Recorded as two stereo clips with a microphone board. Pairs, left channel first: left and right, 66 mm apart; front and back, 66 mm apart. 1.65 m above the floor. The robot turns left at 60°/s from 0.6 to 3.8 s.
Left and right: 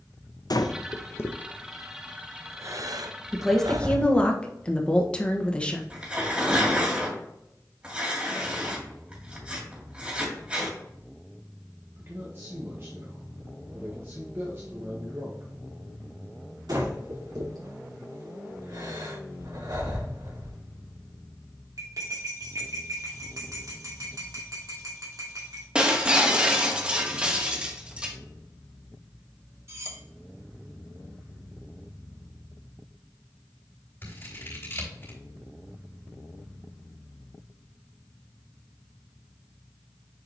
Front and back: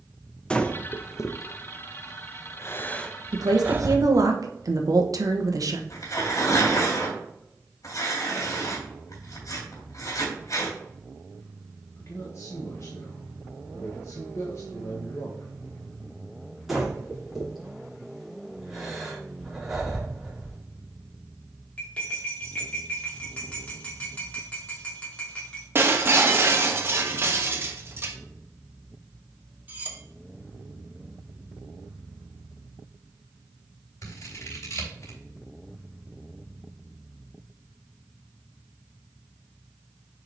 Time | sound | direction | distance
0.5 | breathing | 70° left | 0.6 m
3.3 | a woman speaking | 170° right | 1.2 m
5.9 | tearing paper | 20° right | 2.5 m
12.0 | a man speaking | 40° right | 1.5 m
16.7 | breathing | 95° right | 3.5 m
21.8 | cutlery clinking | 70° right | 2.5 m
25.8 | breaking glass | 160° right | 1.1 m
29.7 | cutlery clinking | 125° right | 1.3 m
34.0 | scissors | 30° left | 3.5 m